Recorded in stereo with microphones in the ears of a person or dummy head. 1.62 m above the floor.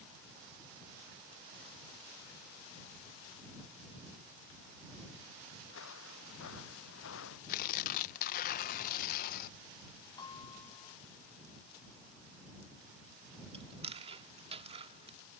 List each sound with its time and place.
5.7 s footsteps: 80° left
7.5 s tearing paper: 55° left (ahead or behind)
10.2 s a piano: 20° left (ahead or behind)
13.5 s chewing: 35° right (ahead or behind)